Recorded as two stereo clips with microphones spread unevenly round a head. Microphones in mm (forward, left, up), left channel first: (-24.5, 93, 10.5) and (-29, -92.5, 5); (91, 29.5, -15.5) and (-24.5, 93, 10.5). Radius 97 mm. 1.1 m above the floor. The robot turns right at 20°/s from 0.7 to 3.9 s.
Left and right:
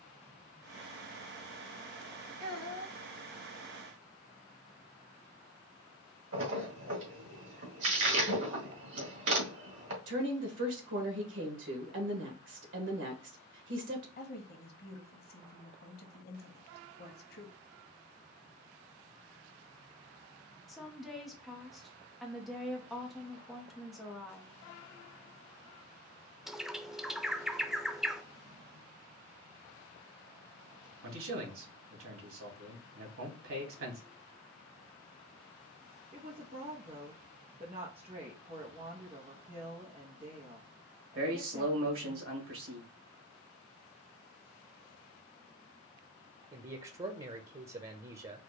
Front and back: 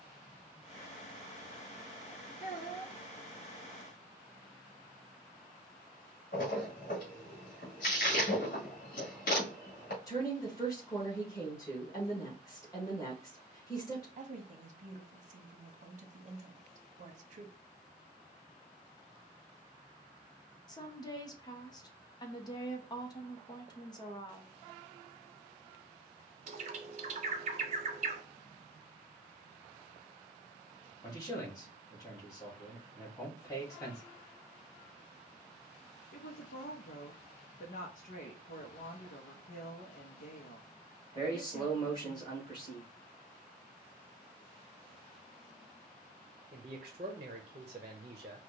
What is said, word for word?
Turning the first corner he came to, and the next, and the next, he stepped... Everything is beautiful seen from the point of the intellect, or it's true. Some days passed, and the day of autumn appointments arrived. Twenty shillings, returned he softly, and it won't pay expense. It was a broad road, but not straight, for it wandered over hill and dale. Very slow motions unperceived. In the extraordinary case of amnesia,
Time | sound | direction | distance
2.4 | a child speaking | 85° right | 1.2 m
6.3 | a splash | 70° right | 1.5 m
10.1 | a woman speaking | 95° right | 1.5 m
14.2 | a woman speaking | 120° left | 1.2 m
20.7 | a woman speaking | 5° right | 0.9 m
26.5 | a bird | straight behind | 0.5 m
31.0 | a man speaking | 100° right | 1.7 m
36.1 | a woman speaking | 30° right | 0.8 m
41.1 | a man speaking | 90° right | 1.8 m
46.5 | a man speaking | 145° right | 0.6 m